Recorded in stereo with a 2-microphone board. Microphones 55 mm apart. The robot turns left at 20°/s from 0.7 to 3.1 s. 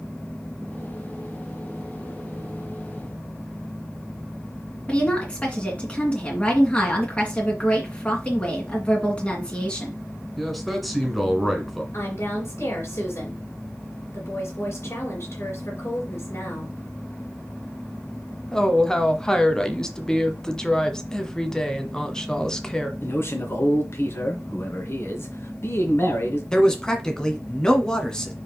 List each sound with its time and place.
4.9 s a woman speaking: 25° left (ahead or behind), 2 m
10.4 s a man speaking: centre (ahead or behind), 2.5 m
11.9 s a woman speaking: 55° left (ahead or behind), 3.5 m
18.5 s a woman speaking: 10° left (ahead or behind), 1.3 m
23.0 s a man speaking: 50° left (ahead or behind), 2.5 m
26.5 s a man speaking: 15° left (ahead or behind), 1.6 m